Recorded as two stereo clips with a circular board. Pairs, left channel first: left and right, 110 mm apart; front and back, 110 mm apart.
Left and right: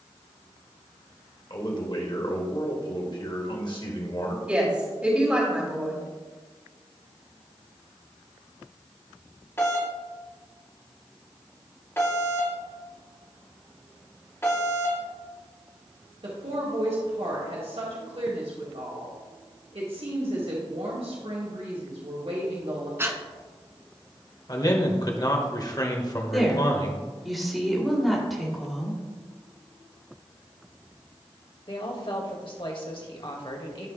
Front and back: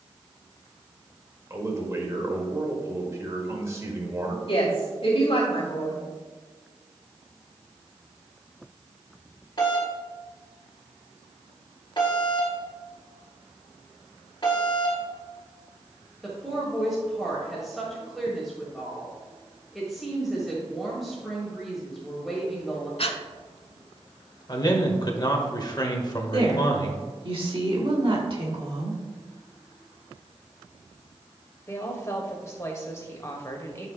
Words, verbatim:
Oh, the waiter or whirlpool appeared on the seething water? Yes, they do like my roar. The four-voiced part has such clearness withal. It seems as if warm spring breezes were waving the look. Aninnin could not refrain from there. replying. You see, it will not take long. They all fell for the slices he offered and ate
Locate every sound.
1.5 s a man speaking: 125° left, 1.7 m
4.5 s a woman speaking: 15° right, 2 m
9.6 s a doorbell: 30° left, 1.8 m
16.2 s a woman speaking: 90° right, 1.9 m
23.0 s breathing: 20° right, 0.7 m
24.5 s a man speaking: 45° left, 1.3 m
26.3 s a woman speaking: 175° right, 1.9 m
31.7 s a woman speaking: 60° left, 1.7 m